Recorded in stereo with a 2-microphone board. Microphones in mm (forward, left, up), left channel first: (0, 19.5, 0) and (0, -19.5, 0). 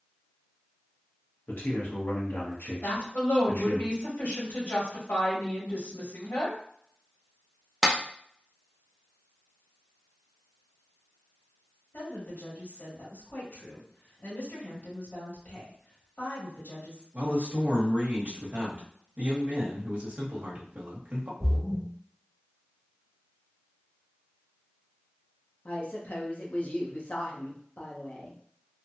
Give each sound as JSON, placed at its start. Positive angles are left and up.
{"t": 1.5, "sound": "a man speaking", "side_deg": 60, "distance_m": 1.1}
{"t": 2.8, "sound": "a woman speaking", "side_deg": 70, "distance_m": 1.5}
{"t": 7.8, "sound": "a clap", "side_deg": -15, "distance_m": 0.6}
{"t": 11.9, "sound": "a woman speaking", "side_deg": 60, "distance_m": 2.0}
{"t": 17.1, "sound": "a man speaking", "side_deg": -50, "distance_m": 1.2}
{"t": 21.4, "sound": "a splash", "side_deg": 75, "distance_m": 1.6}
{"t": 25.6, "sound": "a woman speaking", "side_deg": 50, "distance_m": 0.9}